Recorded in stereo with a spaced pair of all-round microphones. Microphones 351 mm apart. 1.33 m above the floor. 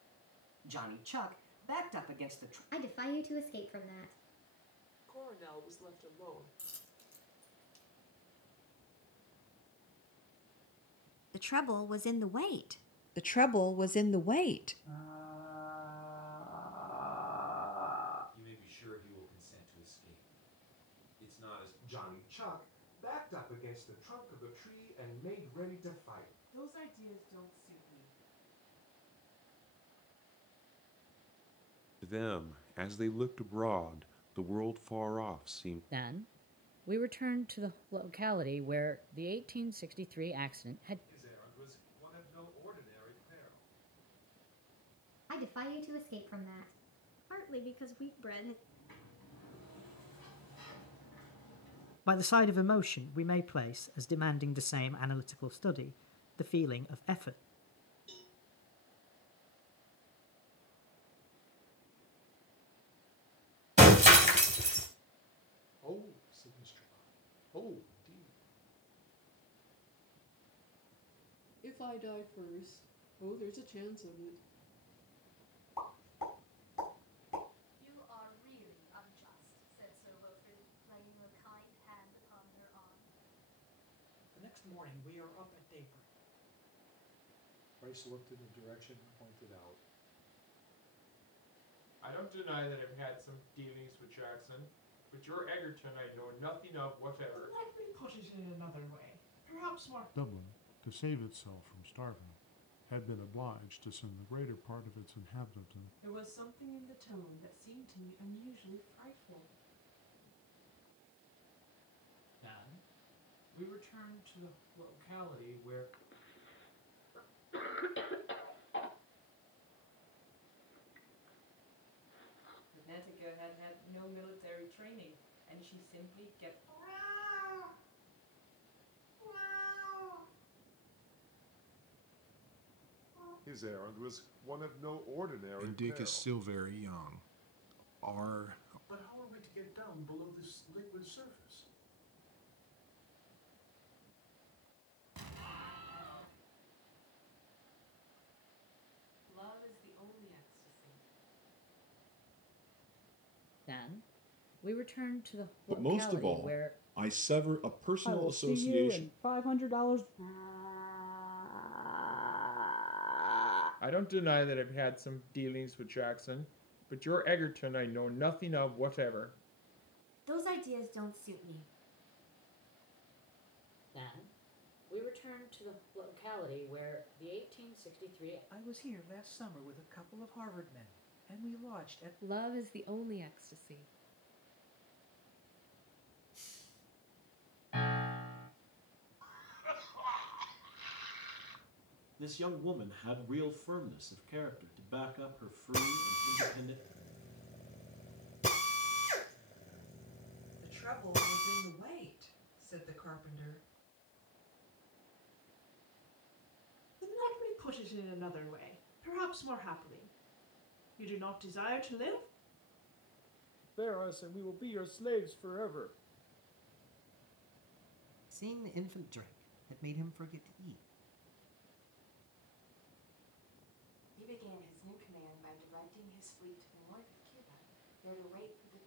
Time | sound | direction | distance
0.6 | a man speaking | 65° right (ahead or behind) | 3 m
2.7 | a woman speaking | 30° left (ahead or behind) | 2 m
5.1 | a woman speaking | 10° left (ahead or behind) | 3.5 m
6.6 | a dropped coin | 40° left (ahead or behind) | 2.5 m
11.3 | a woman speaking | 50° left (ahead or behind) | 0.7 m
13.2 | a woman speaking | 25° left (ahead or behind) | 0.7 m
14.8 | frying | 25° left (ahead or behind) | 4 m
18.3 | a man speaking | 40° left (ahead or behind) | 5.5 m
21.8 | a man speaking | 50° left (ahead or behind) | 5.5 m
26.5 | a woman speaking | 55° left (ahead or behind) | 8.5 m
32.0 | a man speaking | centre (ahead or behind) | 0.8 m
35.9 | a man speaking | 25° right (ahead or behind) | 0.5 m
41.1 | a man speaking | 45° left (ahead or behind) | 6.5 m
45.3 | a woman speaking | 50° right (ahead or behind) | 2.5 m
47.3 | a woman speaking | 45° left (ahead or behind) | 1.5 m
48.6 | a sliding door | 80° left | 3.5 m
52.1 | a man speaking | 50° left (ahead or behind) | 0.5 m
58.1 | a cowbell | 20° left (ahead or behind) | 3 m
63.8 | breaking glass | 20° right (ahead or behind) | 3 m
65.8 | a man speaking | 10° left (ahead or behind) | 3.5 m
71.6 | a woman speaking | 25° left (ahead or behind) | 3 m
75.8 | a pop | 85° left | 7.5 m
77.8 | a woman speaking | 60° left (ahead or behind) | 9 m
84.3 | a man speaking | 20° left (ahead or behind) | 4 m
87.8 | a man speaking | 10° left (ahead or behind) | 3.5 m
92.0 | a woman speaking | 85° left | 4.5 m
97.3 | a woman speaking | 65° left (ahead or behind) | 8 m
100.2 | a man speaking | 85° left | 0.7 m
106.0 | a woman speaking | 80° left | 7 m
112.4 | a man speaking | 70° left (ahead or behind) | 6.5 m
115.9 | a cough | 35° left (ahead or behind) | 2.5 m
122.7 | a woman speaking | 85° left | 6.5 m
126.7 | a cat meowing | 70° left (ahead or behind) | 4.5 m
133.5 | a man speaking | 10° right (ahead or behind) | 1.6 m
135.6 | a man speaking | 65° right (ahead or behind) | 0.6 m
138.9 | a man speaking | 75° left (ahead or behind) | 5.5 m
145.2 | an explosion | 85° right | 1.1 m
149.3 | a woman speaking | 80° left | 5.5 m
153.7 | a man speaking | 25° left (ahead or behind) | 1.3 m
155.7 | a man speaking | 20° right (ahead or behind) | 1.1 m
158.1 | a woman speaking | 20° left (ahead or behind) | 0.6 m
160.2 | frying | 15° left (ahead or behind) | 1.0 m
163.8 | a woman speaking | 25° left (ahead or behind) | 0.9 m
170.3 | a woman speaking | 55° right (ahead or behind) | 2.5 m
173.9 | a man speaking | 15° left (ahead or behind) | 4 m
178.5 | a man speaking | 5° left (ahead or behind) | 2.5 m
182.2 | a woman speaking | 25° right (ahead or behind) | 1.2 m
186.3 | a hiss | 60° left (ahead or behind) | 4 m
187.7 | a piano | 70° left (ahead or behind) | 8 m
189.2 | a cough | 85° right | 3 m
192.2 | a man speaking | 60° right (ahead or behind) | 3 m
195.7 | a drill | 20° left (ahead or behind) | 2.5 m
200.6 | a woman speaking | 40° left (ahead or behind) | 9.5 m
207.0 | a woman speaking | 45° left (ahead or behind) | 3.5 m
213.8 | a man speaking | 15° left (ahead or behind) | 1.4 m
218.3 | a man speaking | 60° right (ahead or behind) | 1.2 m
224.2 | a woman speaking | 50° left (ahead or behind) | 8.5 m